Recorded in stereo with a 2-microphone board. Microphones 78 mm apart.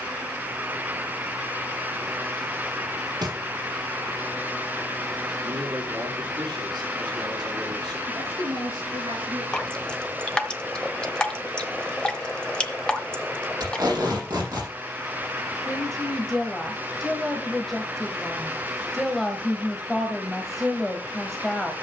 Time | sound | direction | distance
3.2 | a thud | 55° right (ahead or behind) | 5 m
5.4 | a man speaking | 65° right (ahead or behind) | 4.5 m
8.1 | a woman speaking | 50° right (ahead or behind) | 5.5 m
9.5 | dripping | 10° left (ahead or behind) | 1.0 m
13.6 | tape being pulled | 50° right (ahead or behind) | 8.5 m
15.7 | a woman speaking | centre (ahead or behind) | 1.3 m